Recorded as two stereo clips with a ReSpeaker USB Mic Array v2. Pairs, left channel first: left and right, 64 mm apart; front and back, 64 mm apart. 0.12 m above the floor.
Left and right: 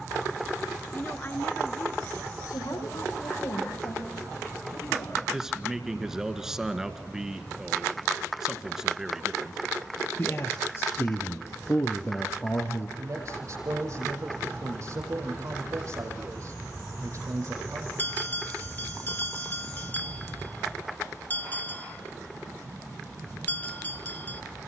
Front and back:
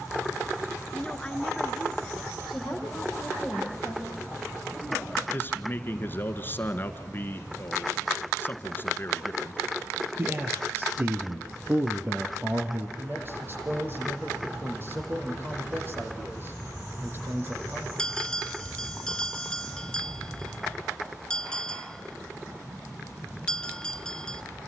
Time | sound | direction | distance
0.9 | a woman speaking | 65° left | 1.2 m
2.5 | a woman speaking | 90° left | 5.5 m
5.3 | a man speaking | 15° right | 1.7 m
10.2 | a man speaking | 130° left | 2.5 m
13.0 | a man speaking | 125° right | 5.5 m
18.0 | a bell | 65° left | 1.0 m